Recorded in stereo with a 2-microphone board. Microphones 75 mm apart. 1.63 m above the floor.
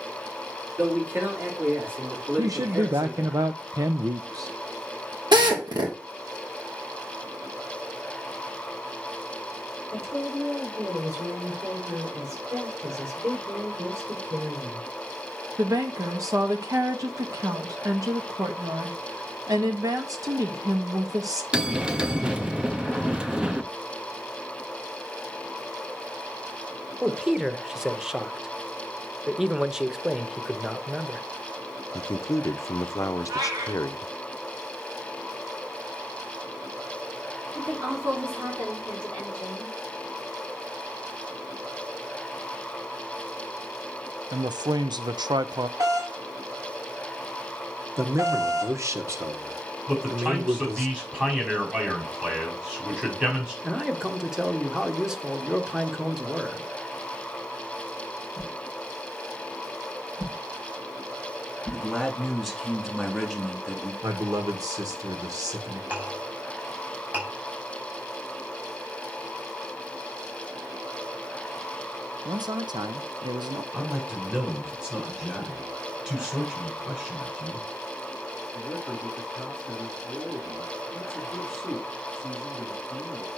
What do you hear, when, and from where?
0.8 s a man speaking: 30° right (ahead or behind), 3.5 m
2.4 s a man speaking: 55° right (ahead or behind), 0.7 m
5.3 s a drill: 85° right, 3 m
9.9 s a woman speaking: 40° right (ahead or behind), 6.5 m
15.6 s a woman speaking: 55° right (ahead or behind), 1.8 m
21.5 s a bell: 15° right (ahead or behind), 0.8 m
27.0 s a man speaking: 5° right (ahead or behind), 1.0 m
31.9 s a man speaking: 45° left (ahead or behind), 0.7 m
33.3 s a cat meowing: 60° right (ahead or behind), 2 m
37.5 s a woman speaking: 35° right (ahead or behind), 5.5 m
44.3 s a man speaking: 75° right (ahead or behind), 0.7 m
45.8 s a doorbell: 50° right (ahead or behind), 3.5 m
48.0 s a man speaking: 40° right (ahead or behind), 1.2 m
49.9 s a man speaking: 15° right (ahead or behind), 5 m
53.6 s a man speaking: 10° right (ahead or behind), 1.5 m
58.4 s a whoosh: 70° right (ahead or behind), 3.5 m
61.7 s a man speaking: 5° right (ahead or behind), 3 m
64.0 s a man speaking: 55° right (ahead or behind), 1.9 m
65.9 s a clink: 25° right (ahead or behind), 5.5 m
72.2 s a man speaking: 75° right (ahead or behind), 1.0 m
73.7 s a man speaking: 15° right (ahead or behind), 6.5 m
78.5 s a man speaking: 10° right (ahead or behind), 5 m